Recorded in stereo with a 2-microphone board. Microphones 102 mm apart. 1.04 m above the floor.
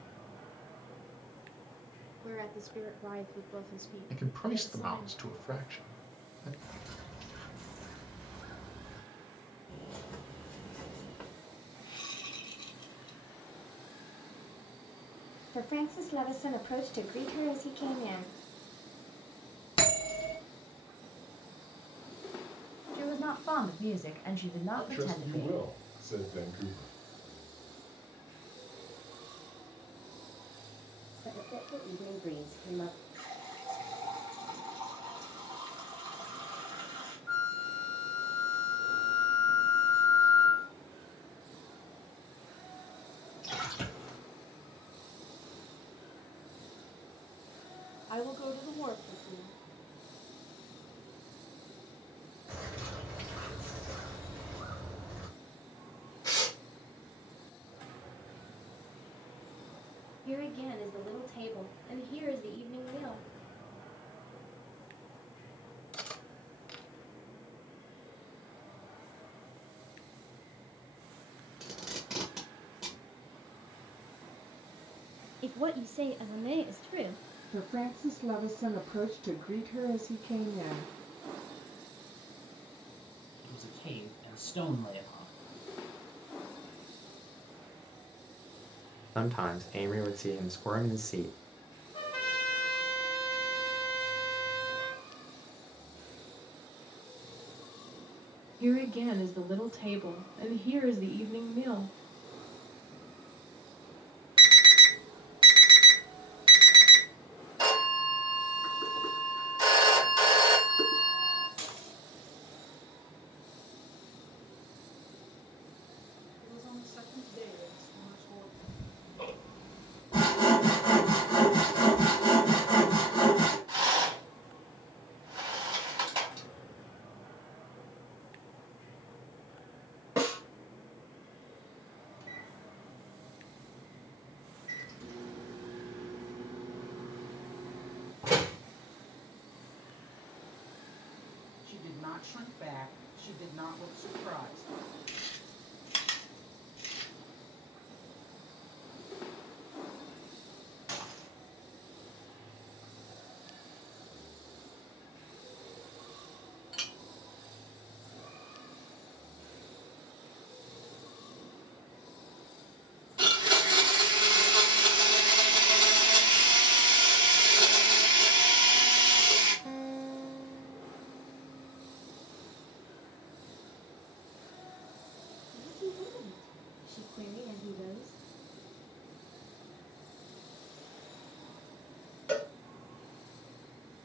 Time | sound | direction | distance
2.2 | a woman speaking | 35° right (ahead or behind) | 1.1 m
4.1 | a man speaking | 5° left (ahead or behind) | 1.2 m
6.6 | a bird | 5° right (ahead or behind) | 3.5 m
9.7 | a bird | 15° left (ahead or behind) | 1.6 m
11.8 | a whoosh | 45° left (ahead or behind) | 1.0 m
15.5 | a woman speaking | 75° left (ahead or behind) | 1.1 m
19.8 | a bell | 60° left (ahead or behind) | 1.4 m
22.9 | a woman speaking | 25° left (ahead or behind) | 0.8 m
24.8 | a man speaking | 35° right (ahead or behind) | 3 m
31.2 | a woman speaking | 40° left (ahead or behind) | 1.0 m
33.1 | a running tap | 50° right (ahead or behind) | 2.5 m
37.3 | a flute | centre (ahead or behind) | 3 m
43.4 | a splash | 5° right (ahead or behind) | 1.8 m
48.1 | a woman speaking | 65° left (ahead or behind) | 0.7 m
52.5 | a bird | 20° right (ahead or behind) | 2.5 m
56.2 | tearing paper | 35° left (ahead or behind) | 1.6 m
60.2 | a woman speaking | 5° left (ahead or behind) | 2.5 m
65.9 | cutlery clinking | 10° left (ahead or behind) | 0.6 m
71.6 | tape being pulled | 5° right (ahead or behind) | 1.5 m
75.4 | a woman speaking | 80° right | 0.6 m
77.5 | a woman speaking | 55° right (ahead or behind) | 1.9 m
83.4 | a man speaking | 70° left (ahead or behind) | 1.0 m
89.2 | a man speaking | 5° left (ahead or behind) | 0.6 m
91.9 | a trumpet | 65° left (ahead or behind) | 1.3 m
98.6 | a woman speaking | 25° right (ahead or behind) | 1.7 m
104.4 | an alarm | 50° right (ahead or behind) | 1.0 m
107.6 | a phone ringing | 40° right (ahead or behind) | 3.5 m
111.6 | dishes clattering | 70° right (ahead or behind) | 1.2 m
116.4 | a woman speaking | 10° right (ahead or behind) | 3 m
118.5 | ticking | 45° left (ahead or behind) | 1.5 m
120.1 | sawing | 50° left (ahead or behind) | 1.7 m
123.7 | a rattle | 50° right (ahead or behind) | 2 m
130.2 | a snare drum | 30° right (ahead or behind) | 1.7 m
132.2 | a microwave | 40° right (ahead or behind) | 1.6 m
138.2 | a door slam | 35° right (ahead or behind) | 2.5 m
141.6 | a woman speaking | 25° right (ahead or behind) | 2.0 m
145.1 | chewing | 75° left (ahead or behind) | 1.2 m
150.9 | dishes clattering | 30° right (ahead or behind) | 1.3 m
156.7 | a clink | centre (ahead or behind) | 1.1 m
163.2 | a blender | 50° right (ahead or behind) | 0.9 m
169.7 | a guitar | 5° right (ahead or behind) | 1.6 m
175.5 | a woman speaking | 50° right (ahead or behind) | 1.7 m
182.3 | a cowbell | 15° left (ahead or behind) | 1.2 m